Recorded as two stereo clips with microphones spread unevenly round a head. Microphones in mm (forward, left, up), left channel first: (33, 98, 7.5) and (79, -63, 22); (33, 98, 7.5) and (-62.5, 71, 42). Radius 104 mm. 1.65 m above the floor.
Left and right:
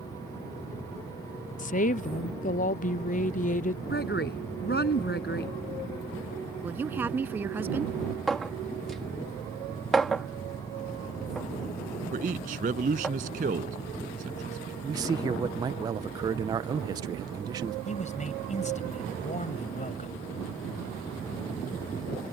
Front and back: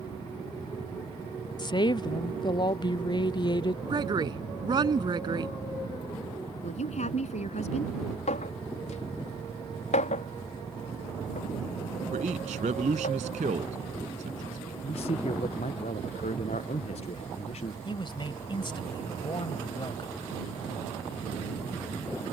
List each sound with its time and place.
1.6 s a woman speaking: 70° left
3.9 s a woman speaking: 155° left
6.6 s a woman speaking: 5° left
8.3 s a clink: 15° left
12.1 s a man speaking: 130° right
14.8 s a man speaking: 20° right
17.9 s a man speaking: 60° left